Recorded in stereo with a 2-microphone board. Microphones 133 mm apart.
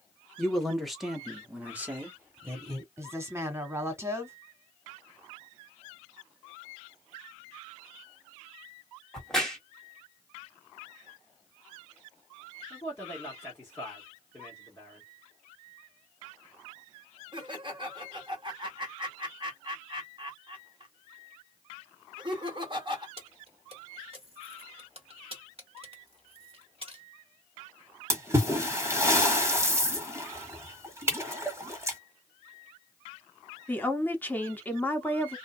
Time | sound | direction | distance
0.4 | a man speaking | 5° left (ahead or behind) | 1.0 m
3.0 | a woman speaking | 20° right (ahead or behind) | 1.2 m
9.1 | a crack | 5° left (ahead or behind) | 1.0 m
12.7 | a man speaking | 15° left (ahead or behind) | 1.5 m
17.3 | laughter | 35° right (ahead or behind) | 1.3 m
23.2 | keys jangling | 45° right (ahead or behind) | 1.0 m
28.1 | a splash | 20° right (ahead or behind) | 1.2 m
33.7 | a woman speaking | 10° left (ahead or behind) | 0.9 m